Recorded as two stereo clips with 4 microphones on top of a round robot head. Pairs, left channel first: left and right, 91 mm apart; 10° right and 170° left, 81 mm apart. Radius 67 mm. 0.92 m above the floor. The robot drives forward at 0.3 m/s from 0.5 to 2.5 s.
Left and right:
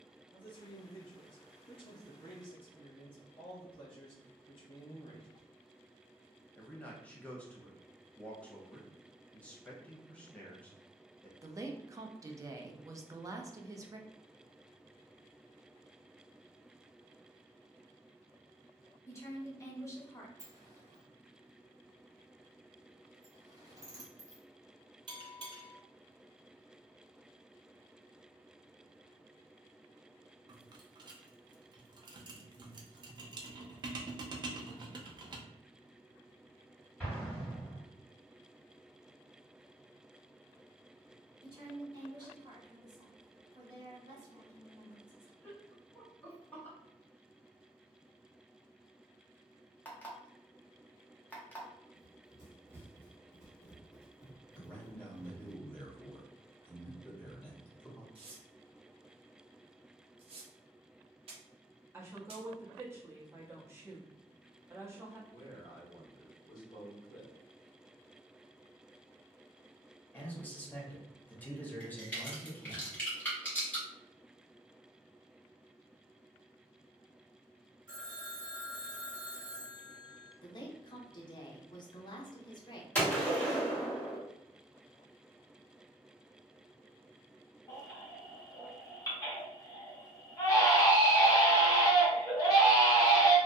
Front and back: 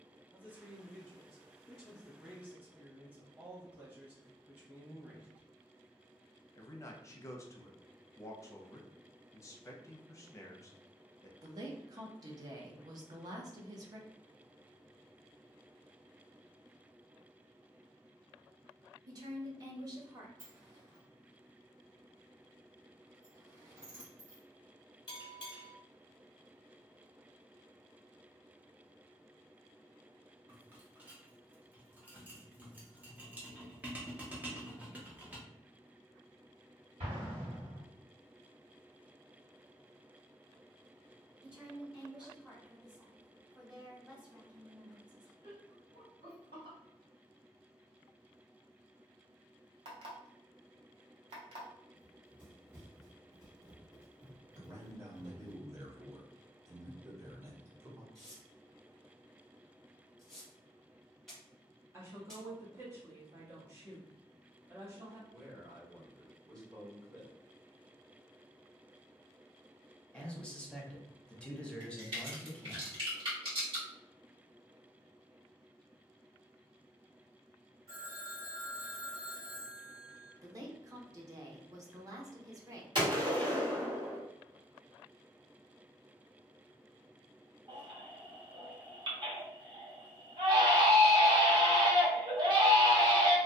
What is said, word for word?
of the three individuals, which was the greatest experience of all the pleasures which we enumerated? Every night she goes to it, walks over it, inspecting her snares. The late Comte de Day was the last of his rec- He turned in anguish of heart. He turned in anguish of heart from the sun, for they are less reckoned remembrances. Ran down the hill, therefore, and met the baronet for months. I shall go with the Pytchley if I don't shoot, but I shall have... Where, I wonder, was Bone Cliff? As was suspected, the two deserters had gone to the camp. The late Comte de Day was the last of his race.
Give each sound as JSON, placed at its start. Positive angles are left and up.
{"t": 0.3, "sound": "a man speaking", "azimuth_deg": 60, "distance_m": 1.0}
{"t": 6.5, "sound": "a man speaking", "azimuth_deg": 20, "distance_m": 0.6}
{"t": 11.4, "sound": "a woman speaking", "azimuth_deg": -145, "distance_m": 0.5}
{"t": 19.1, "sound": "a woman speaking", "azimuth_deg": 145, "distance_m": 1.0}
{"t": 20.4, "sound": "a sliding door", "azimuth_deg": -135, "distance_m": 1.0}
{"t": 25.1, "sound": "a bell", "azimuth_deg": -45, "distance_m": 0.8}
{"t": 30.5, "sound": "a rattle", "azimuth_deg": -120, "distance_m": 0.5}
{"t": 37.0, "sound": "an explosion", "azimuth_deg": 170, "distance_m": 1.6}
{"t": 41.4, "sound": "a woman speaking", "azimuth_deg": -110, "distance_m": 1.3}
{"t": 45.4, "sound": "laughter", "azimuth_deg": 165, "distance_m": 1.9}
{"t": 49.9, "sound": "an alarm clock", "azimuth_deg": 165, "distance_m": 0.8}
{"t": 51.9, "sound": "running footsteps", "azimuth_deg": -90, "distance_m": 1.1}
{"t": 54.6, "sound": "a man speaking", "azimuth_deg": 155, "distance_m": 1.0}
{"t": 58.1, "sound": "tearing paper", "azimuth_deg": -95, "distance_m": 0.8}
{"t": 61.9, "sound": "a woman speaking", "azimuth_deg": -140, "distance_m": 0.9}
{"t": 65.3, "sound": "a man speaking", "azimuth_deg": 135, "distance_m": 1.2}
{"t": 70.1, "sound": "a man speaking", "azimuth_deg": 50, "distance_m": 0.8}
{"t": 71.8, "sound": "a crack", "azimuth_deg": 165, "distance_m": 1.4}
{"t": 77.9, "sound": "a phone ringing", "azimuth_deg": -130, "distance_m": 1.3}
{"t": 80.4, "sound": "a woman speaking", "azimuth_deg": 125, "distance_m": 0.8}
{"t": 83.0, "sound": "a gunshot", "azimuth_deg": 160, "distance_m": 1.7}
{"t": 87.7, "sound": "a baby crying", "azimuth_deg": 145, "distance_m": 1.1}